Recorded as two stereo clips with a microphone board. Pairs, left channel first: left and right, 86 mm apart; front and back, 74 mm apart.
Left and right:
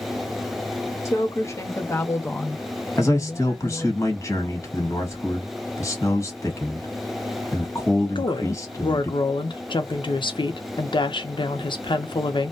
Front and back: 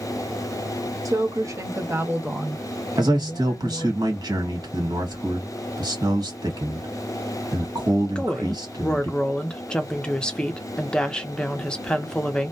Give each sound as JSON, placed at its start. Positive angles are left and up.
{"t": 1.1, "sound": "a woman speaking", "azimuth_deg": 140, "distance_m": 1.1}
{"t": 3.0, "sound": "a man speaking", "azimuth_deg": 150, "distance_m": 1.4}
{"t": 8.2, "sound": "a woman speaking", "azimuth_deg": 75, "distance_m": 0.6}